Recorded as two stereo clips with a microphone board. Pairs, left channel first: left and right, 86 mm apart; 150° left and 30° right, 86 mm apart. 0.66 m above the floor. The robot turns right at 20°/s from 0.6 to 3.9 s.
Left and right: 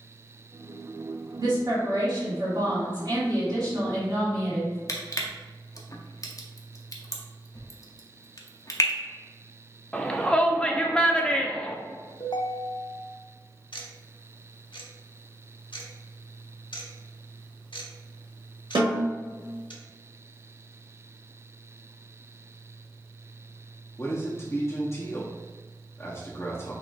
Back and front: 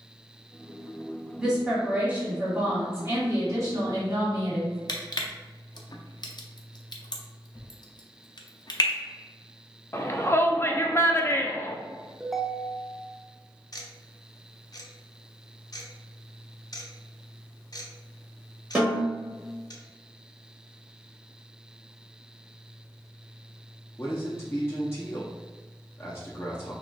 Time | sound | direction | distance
1.4 | a woman speaking | 110° right | 1.7 m
4.9 | crushing | 130° left | 0.6 m
9.9 | a shout | 155° left | 0.5 m
12.2 | a ringtone | 60° left | 0.5 m
13.7 | ticking | 110° left | 0.6 m
18.8 | a snare drum | 105° right | 1.8 m
24.0 | a man speaking | 115° left | 0.7 m